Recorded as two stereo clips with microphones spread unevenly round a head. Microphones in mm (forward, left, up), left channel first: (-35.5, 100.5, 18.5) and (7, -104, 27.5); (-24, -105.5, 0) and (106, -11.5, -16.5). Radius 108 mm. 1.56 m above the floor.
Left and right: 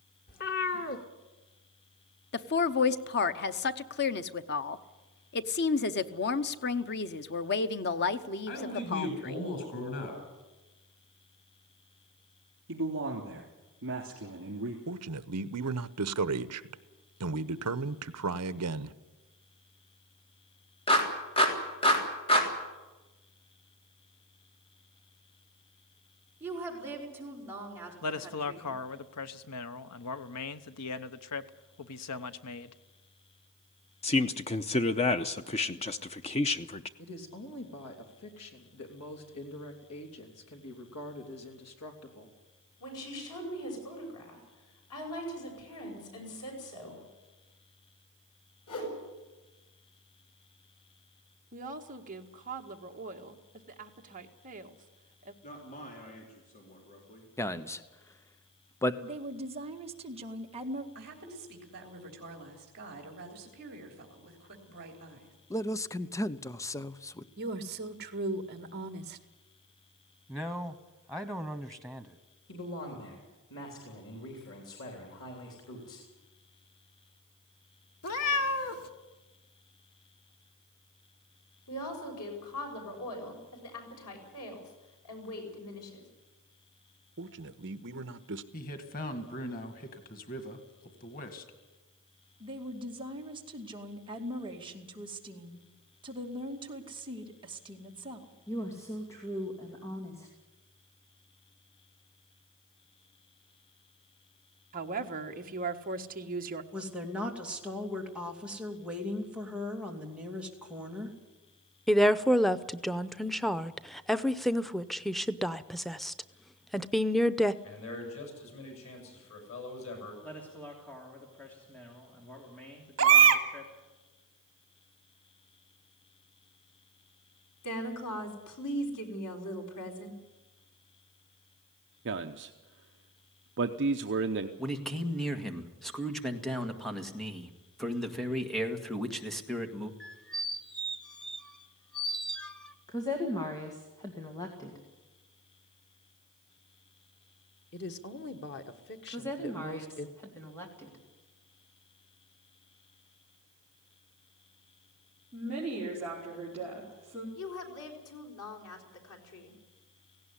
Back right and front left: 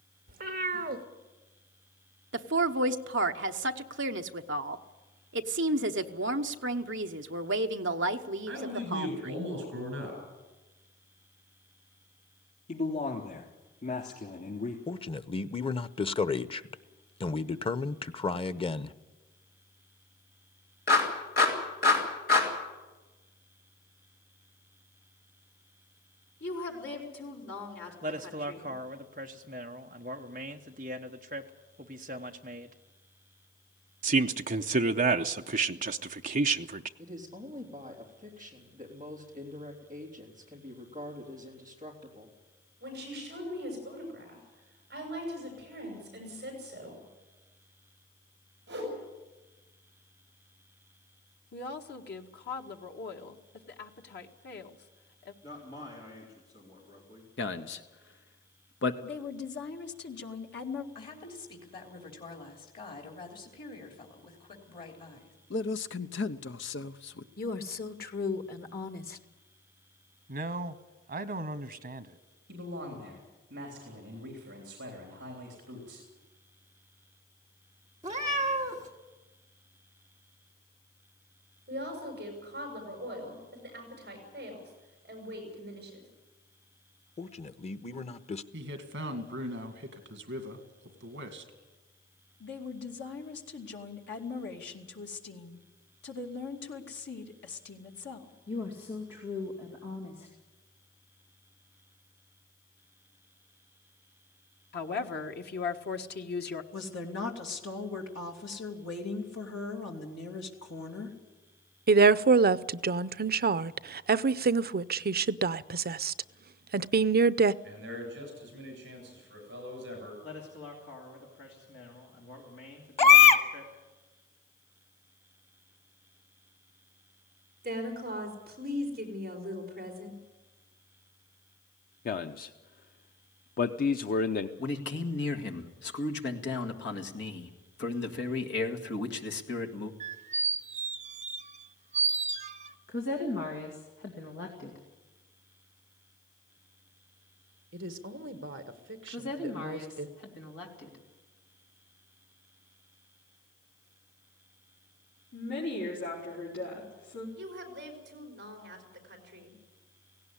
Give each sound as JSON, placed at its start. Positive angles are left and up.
{"t": 0.3, "sound": "a cat meowing", "azimuth_deg": 60, "distance_m": 1.3}
{"t": 2.3, "sound": "a woman speaking", "azimuth_deg": 60, "distance_m": 0.8}
{"t": 8.5, "sound": "a man speaking", "azimuth_deg": 65, "distance_m": 8.5}
{"t": 12.7, "sound": "a man speaking", "azimuth_deg": -105, "distance_m": 3.0}
{"t": 14.9, "sound": "a man speaking", "azimuth_deg": -90, "distance_m": 0.8}
{"t": 20.9, "sound": "a clap", "azimuth_deg": 165, "distance_m": 3.5}
{"t": 26.4, "sound": "a woman speaking", "azimuth_deg": -155, "distance_m": 5.0}
{"t": 28.0, "sound": "a man speaking", "azimuth_deg": 90, "distance_m": 1.0}
{"t": 34.0, "sound": "a man speaking", "azimuth_deg": 45, "distance_m": 0.5}
{"t": 37.0, "sound": "a woman speaking", "azimuth_deg": 110, "distance_m": 3.0}
{"t": 42.8, "sound": "a woman speaking", "azimuth_deg": 85, "distance_m": 9.0}
{"t": 48.7, "sound": "a whoosh", "azimuth_deg": 80, "distance_m": 7.0}
{"t": 51.5, "sound": "a woman speaking", "azimuth_deg": -130, "distance_m": 1.8}
{"t": 55.4, "sound": "a man speaking", "azimuth_deg": 155, "distance_m": 3.5}
{"t": 57.4, "sound": "a man speaking", "azimuth_deg": 180, "distance_m": 0.9}
{"t": 59.0, "sound": "a woman speaking", "azimuth_deg": -140, "distance_m": 1.8}
{"t": 61.0, "sound": "a woman speaking", "azimuth_deg": -120, "distance_m": 3.5}
{"t": 65.5, "sound": "a man speaking", "azimuth_deg": 180, "distance_m": 0.7}
{"t": 67.4, "sound": "a woman speaking", "azimuth_deg": -120, "distance_m": 1.8}
{"t": 70.3, "sound": "a man speaking", "azimuth_deg": 15, "distance_m": 0.9}
{"t": 72.5, "sound": "a man speaking", "azimuth_deg": 70, "distance_m": 3.5}
{"t": 78.0, "sound": "a cat meowing", "azimuth_deg": 110, "distance_m": 1.8}
{"t": 81.7, "sound": "a woman speaking", "azimuth_deg": 85, "distance_m": 6.5}
{"t": 87.2, "sound": "a man speaking", "azimuth_deg": -105, "distance_m": 1.1}
{"t": 88.5, "sound": "a man speaking", "azimuth_deg": 50, "distance_m": 2.0}
{"t": 92.4, "sound": "a woman speaking", "azimuth_deg": -145, "distance_m": 2.5}
{"t": 98.5, "sound": "a woman speaking", "azimuth_deg": 180, "distance_m": 2.5}
{"t": 104.7, "sound": "a woman speaking", "azimuth_deg": -130, "distance_m": 1.5}
{"t": 106.7, "sound": "a woman speaking", "azimuth_deg": -165, "distance_m": 2.5}
{"t": 111.9, "sound": "a woman speaking", "azimuth_deg": 10, "distance_m": 0.6}
{"t": 117.6, "sound": "a man speaking", "azimuth_deg": 70, "distance_m": 8.0}
{"t": 120.2, "sound": "a man speaking", "azimuth_deg": -175, "distance_m": 3.0}
{"t": 123.0, "sound": "a baby crying", "azimuth_deg": -100, "distance_m": 1.6}
{"t": 127.6, "sound": "a woman speaking", "azimuth_deg": 90, "distance_m": 4.0}
{"t": 132.1, "sound": "a man speaking", "azimuth_deg": -115, "distance_m": 0.8}
{"t": 134.6, "sound": "a man speaking", "azimuth_deg": -170, "distance_m": 1.8}
{"t": 140.0, "sound": "a squeak", "azimuth_deg": 15, "distance_m": 0.6}
{"t": 142.9, "sound": "a woman speaking", "azimuth_deg": 175, "distance_m": 2.0}
{"t": 147.7, "sound": "a woman speaking", "azimuth_deg": 60, "distance_m": 1.3}
{"t": 149.1, "sound": "a woman speaking", "azimuth_deg": 180, "distance_m": 3.0}
{"t": 155.3, "sound": "a woman speaking", "azimuth_deg": -160, "distance_m": 5.0}
{"t": 157.3, "sound": "a woman speaking", "azimuth_deg": 80, "distance_m": 4.0}